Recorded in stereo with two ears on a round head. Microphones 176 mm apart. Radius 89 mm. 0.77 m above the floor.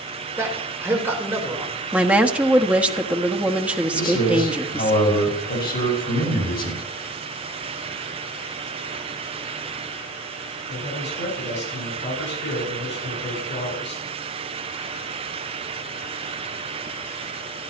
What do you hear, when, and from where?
0.4 s a man speaking: 10° right (ahead or behind), 3.5 m
1.9 s a woman speaking: 5° right (ahead or behind), 1.2 m
3.9 s a man speaking: 50° left (ahead or behind), 6.5 m
10.7 s a man speaking: 60° left (ahead or behind), 7.5 m